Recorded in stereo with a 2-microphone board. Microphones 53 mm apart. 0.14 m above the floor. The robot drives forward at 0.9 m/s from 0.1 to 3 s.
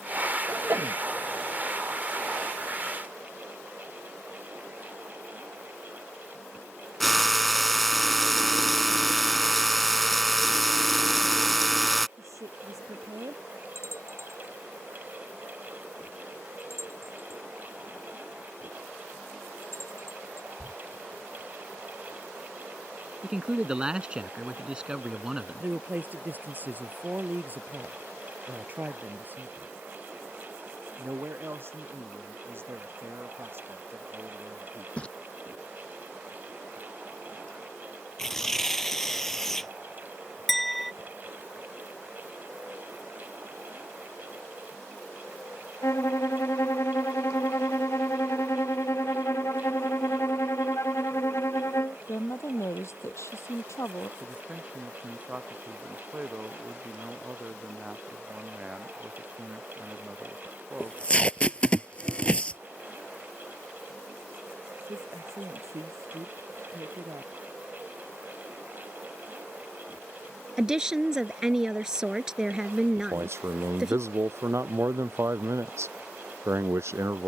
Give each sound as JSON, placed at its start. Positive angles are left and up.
{"t": 0.5, "sound": "a sneeze", "side_deg": -60}
{"t": 7.0, "sound": "a drill", "side_deg": 5}
{"t": 12.2, "sound": "a woman speaking", "side_deg": -80}
{"t": 13.8, "sound": "a bell", "side_deg": 50}
{"t": 20.6, "sound": "a thud", "side_deg": 5}
{"t": 23.2, "sound": "a man speaking", "side_deg": -20}
{"t": 25.6, "sound": "a woman speaking", "side_deg": -35}
{"t": 31.0, "sound": "a man speaking", "side_deg": -45}
{"t": 35.0, "sound": "a splash", "side_deg": 20}
{"t": 38.2, "sound": "tearing paper", "side_deg": 10}
{"t": 40.5, "sound": "a clink", "side_deg": 5}
{"t": 45.8, "sound": "a violin", "side_deg": 60}
{"t": 52.1, "sound": "a woman speaking", "side_deg": 60}
{"t": 54.2, "sound": "a man speaking", "side_deg": -20}
{"t": 60.8, "sound": "tape being pulled", "side_deg": 25}
{"t": 64.9, "sound": "a woman speaking", "side_deg": -85}
{"t": 70.6, "sound": "a woman speaking", "side_deg": -15}
{"t": 73.0, "sound": "a man speaking", "side_deg": -60}